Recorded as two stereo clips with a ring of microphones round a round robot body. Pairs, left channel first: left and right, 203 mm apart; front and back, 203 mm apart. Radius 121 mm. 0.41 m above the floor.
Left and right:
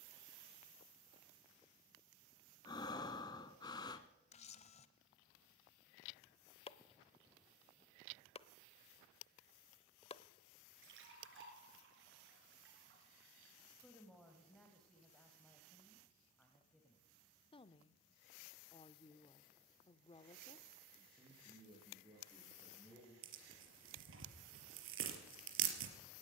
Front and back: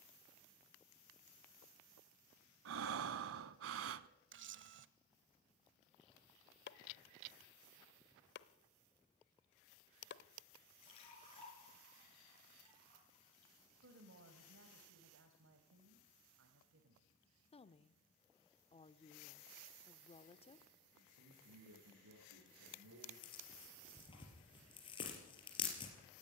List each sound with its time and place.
2.6 s breathing: 165° left, 0.7 m
4.3 s a camera shutter: 150° left, 0.8 m
6.7 s chopping: 30° left, 0.9 m
10.8 s a splash: 65° right, 6 m
13.8 s a woman speaking: 175° left, 2 m
17.5 s a woman speaking: 40° left, 0.9 m
21.0 s a man speaking: 165° right, 8.5 m
23.2 s tearing paper: 70° right, 4 m